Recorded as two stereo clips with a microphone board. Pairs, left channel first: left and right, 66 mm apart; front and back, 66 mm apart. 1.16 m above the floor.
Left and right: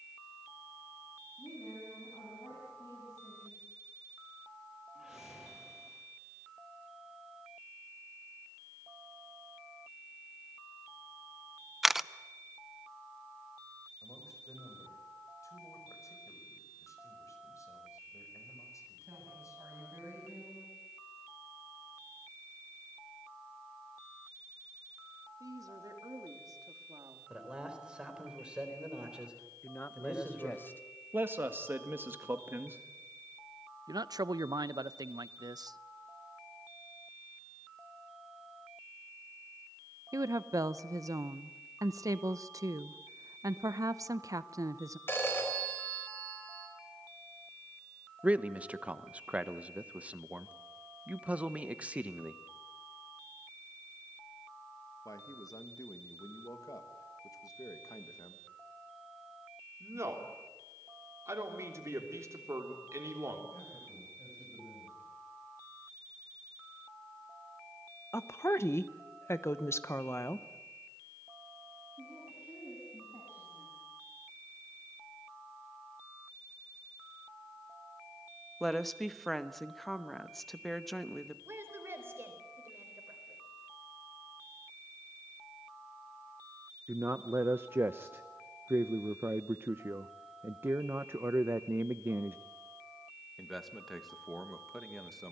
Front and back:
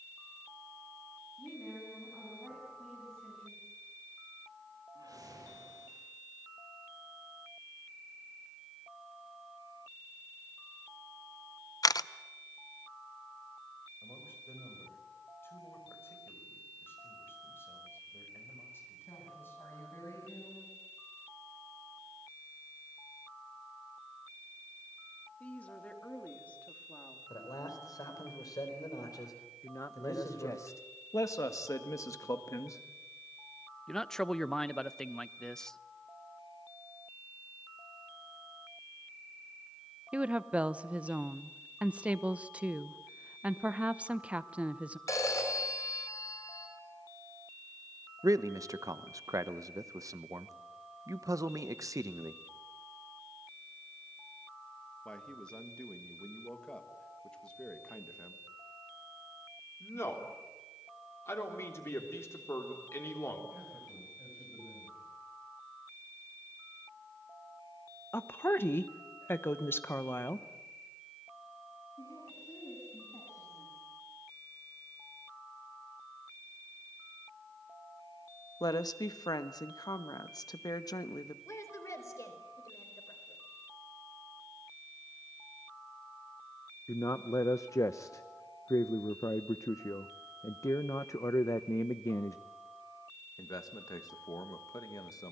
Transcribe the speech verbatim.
You, Marianne, are the right queen decision. Amongst the number, two more particularly distinguished themselves for their animosity. Countess, are you very ill? These are the earliest to flower. But at last the saplings were set in the notches. Do not let us rest. Bless us, said Missus Clubpins. Do not trouble your mind about a thing like this. He would have bells of his own, and stables too, and perhaps some captain of his own. Really, Mister Collins, cried Elizabeth with some warmth, you puzzle me exceedingly. Why, he was undoing you when you woke up, which was very kind of him. No, I don't mean to be a beast of burden any longer. A party? Echoed Miss Carlyle. He had a curious infectiousness. Let us be friends and comrades to bear jointly the... Where's the redskin? He demanded abruptly. Do not let us jest, gravely replied Bertuccio, and dare not to utter that name again. Investment takes the form of putting in a sum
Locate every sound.
1.4 s a woman speaking: 85° left, 7.5 m
5.0 s a whoosh: 175° right, 5 m
11.8 s a camera shutter: 5° right, 0.5 m
14.0 s a man speaking: 50° left, 5.5 m
19.0 s a woman speaking: 30° right, 9.5 m
25.4 s a woman speaking: 70° right, 3 m
27.3 s a man speaking: 15° right, 4 m
29.6 s a man speaking: 35° left, 1.1 m
31.1 s a man speaking: 35° right, 1.8 m
33.9 s a man speaking: 85° right, 0.6 m
40.1 s a woman speaking: 110° right, 0.8 m
45.1 s a phone ringing: 35° left, 4.5 m
48.2 s a man speaking: 160° right, 1.0 m
55.0 s a man speaking: 75° left, 1.8 m
59.8 s a man speaking: 50° right, 3.5 m
63.5 s a man speaking: 110° left, 6 m
68.1 s a woman speaking: 50° left, 1.0 m
72.0 s a woman speaking: 40° right, 8 m
78.6 s a woman speaking: straight ahead, 1.0 m
81.5 s a woman speaking: 40° right, 4 m
86.9 s a man speaking: 35° right, 0.7 m
93.4 s a man speaking: straight ahead, 1.5 m